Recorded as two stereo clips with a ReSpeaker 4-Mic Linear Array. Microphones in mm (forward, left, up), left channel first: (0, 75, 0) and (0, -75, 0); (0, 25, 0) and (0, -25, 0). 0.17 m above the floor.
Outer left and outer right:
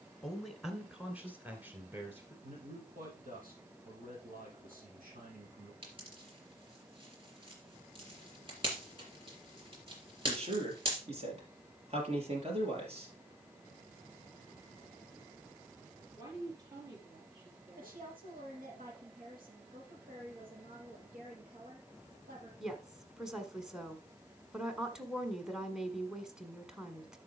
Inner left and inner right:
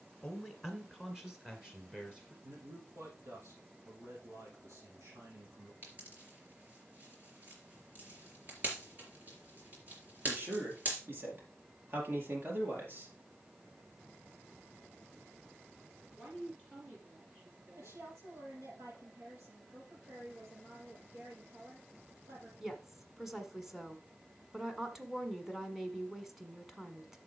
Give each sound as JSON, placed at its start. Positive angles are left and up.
{"t": 0.2, "sound": "a man speaking", "side_deg": 5, "distance_m": 1.4}
{"t": 2.4, "sound": "a man speaking", "side_deg": -70, "distance_m": 5.0}
{"t": 5.8, "sound": "a pop", "side_deg": -35, "distance_m": 4.0}
{"t": 10.2, "sound": "a man speaking", "side_deg": -45, "distance_m": 4.5}
{"t": 16.1, "sound": "a woman speaking", "side_deg": -30, "distance_m": 4.0}
{"t": 17.8, "sound": "a woman speaking", "side_deg": -70, "distance_m": 5.5}
{"t": 22.6, "sound": "a woman speaking", "side_deg": -5, "distance_m": 1.4}